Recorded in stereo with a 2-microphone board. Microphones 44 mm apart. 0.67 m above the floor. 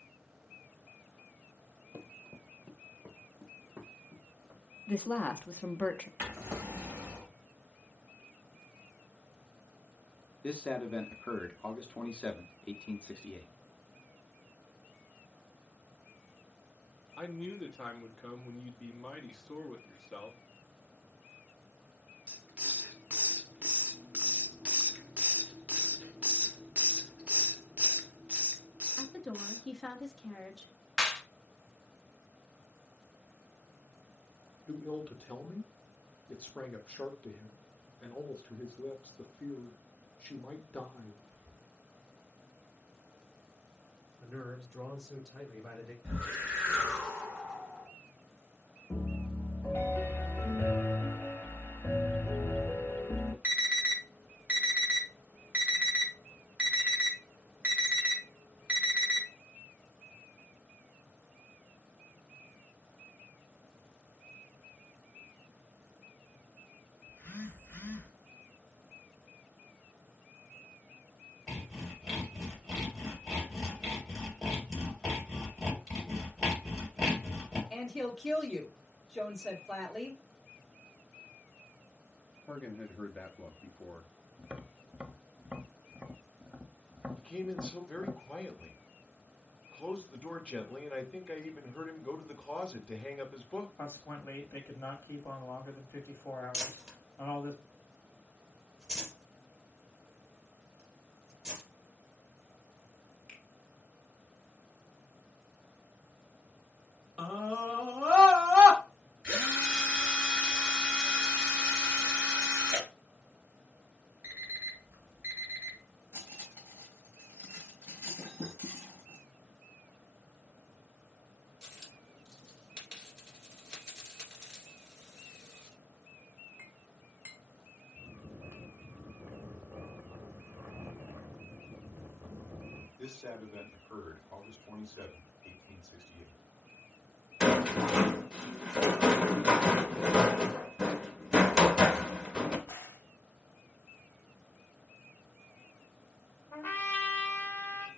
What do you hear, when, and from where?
1.9 s running footsteps: 40° right (ahead or behind), 0.9 m; by 4.6 s 25° right (ahead or behind), 2.5 m
4.9 s a woman speaking: 25° left (ahead or behind), 0.5 m
6.2 s a drawer: 35° right (ahead or behind), 2.5 m
10.4 s a man speaking: 20° left (ahead or behind), 0.6 m
17.2 s a man speaking: 15° left (ahead or behind), 1.1 m
22.3 s a hiss: 30° right (ahead or behind), 0.7 m
29.0 s a woman speaking: 10° left (ahead or behind), 0.7 m
31.0 s a clap: 10° left (ahead or behind), 0.9 m
34.7 s a man speaking: 25° left (ahead or behind), 0.9 m
41.3 s whispering: 25° right (ahead or behind), 3 m
44.2 s a man speaking: 10° right (ahead or behind), 2.5 m
46.0 s a whoosh: 20° right (ahead or behind), 2 m
48.9 s a piano: 50° left (ahead or behind), 1.1 m
53.4 s an alarm: 30° right (ahead or behind), 1.6 m
67.1 s a phone buzzing: 45° left (ahead or behind), 1.1 m
71.5 s sawing: 10° right (ahead or behind), 3 m
77.7 s a woman speaking: centre (ahead or behind), 1.9 m
82.5 s a man speaking: 25° left (ahead or behind), 0.6 m
84.4 s tapping: 20° right (ahead or behind), 0.5 m
87.2 s a man speaking: 20° left (ahead or behind), 1.0 m
93.8 s a man speaking: 55° left (ahead or behind), 1.4 m
96.5 s crumpling: 20° right (ahead or behind), 3 m
103.3 s a finger snap: 10° left (ahead or behind), 1.6 m
107.2 s a scream: 15° right (ahead or behind), 2.5 m
109.2 s a drill: 20° right (ahead or behind), 3 m
114.2 s an alarm clock: 50° right (ahead or behind), 1.2 m
116.1 s cutlery clinking: 35° right (ahead or behind), 2.5 m
121.6 s a dropped coin: 15° right (ahead or behind), 2.5 m
126.6 s a clink: 40° right (ahead or behind), 1.2 m
128.0 s snoring: 60° right (ahead or behind), 0.8 m
133.0 s a man speaking: 20° right (ahead or behind), 3 m
137.4 s a rattle: 20° right (ahead or behind), 1.0 m
142.7 s a crack: 55° left (ahead or behind), 0.7 m
146.5 s a trumpet: 45° left (ahead or behind), 1.7 m